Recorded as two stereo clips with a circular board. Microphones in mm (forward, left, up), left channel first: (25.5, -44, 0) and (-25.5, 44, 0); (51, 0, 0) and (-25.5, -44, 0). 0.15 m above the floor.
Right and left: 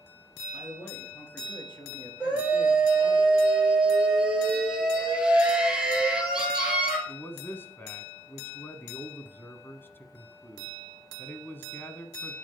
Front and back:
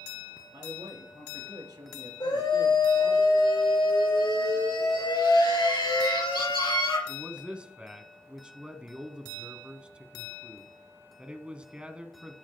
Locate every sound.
0.5 s a man speaking: 130° right, 3 m
2.2 s a scream: 40° left, 3.5 m
7.1 s a man speaking: 90° right, 1.1 m